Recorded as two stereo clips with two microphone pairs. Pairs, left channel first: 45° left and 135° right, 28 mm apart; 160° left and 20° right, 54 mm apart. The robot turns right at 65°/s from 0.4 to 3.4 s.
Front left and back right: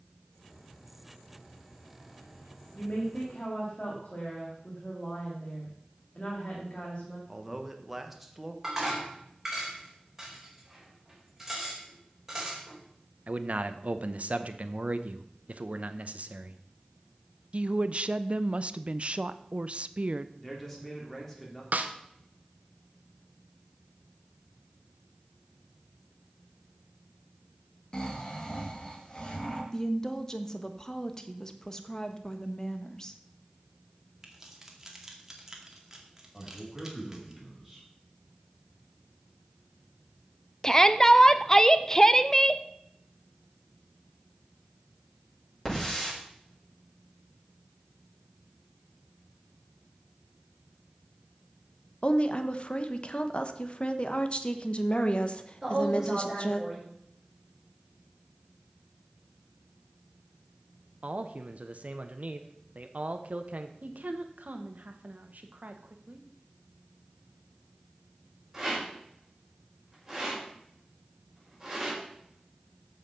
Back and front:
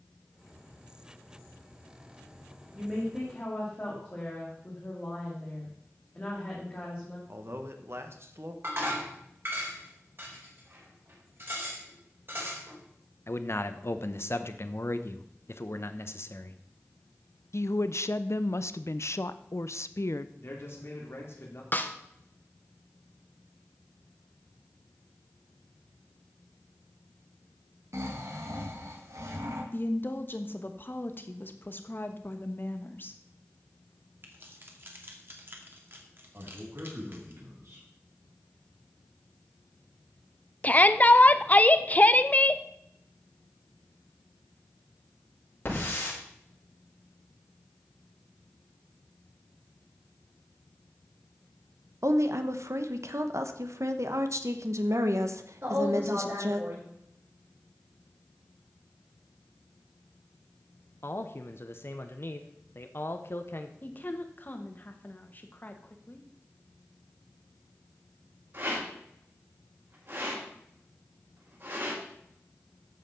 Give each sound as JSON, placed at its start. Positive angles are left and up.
{"t": 2.8, "sound": "a woman speaking", "azimuth_deg": 60, "distance_m": 2.5}
{"t": 7.3, "sound": "a man speaking", "azimuth_deg": -50, "distance_m": 1.4}
{"t": 8.6, "sound": "dishes clattering", "azimuth_deg": -55, "distance_m": 4.5}
{"t": 13.3, "sound": "a man speaking", "azimuth_deg": -165, "distance_m": 0.8}
{"t": 17.5, "sound": "a woman speaking", "azimuth_deg": -175, "distance_m": 0.6}
{"t": 20.4, "sound": "a man speaking", "azimuth_deg": 125, "distance_m": 3.5}
{"t": 21.7, "sound": "a snare drum", "azimuth_deg": -150, "distance_m": 1.0}
{"t": 27.9, "sound": "snoring", "azimuth_deg": -15, "distance_m": 2.0}
{"t": 29.7, "sound": "a woman speaking", "azimuth_deg": 115, "distance_m": 1.2}
{"t": 34.2, "sound": "keys jangling", "azimuth_deg": -60, "distance_m": 2.0}
{"t": 36.3, "sound": "a man speaking", "azimuth_deg": -50, "distance_m": 5.5}
{"t": 40.6, "sound": "a shout", "azimuth_deg": 105, "distance_m": 0.6}
{"t": 45.6, "sound": "a hiss", "azimuth_deg": 115, "distance_m": 6.5}
{"t": 52.0, "sound": "a woman speaking", "azimuth_deg": 0, "distance_m": 1.1}
{"t": 55.6, "sound": "a woman speaking", "azimuth_deg": -50, "distance_m": 5.5}
{"t": 61.0, "sound": "a man speaking", "azimuth_deg": -165, "distance_m": 0.8}
{"t": 63.8, "sound": "a woman speaking", "azimuth_deg": -145, "distance_m": 1.3}
{"t": 68.5, "sound": "a rattle", "azimuth_deg": -60, "distance_m": 6.5}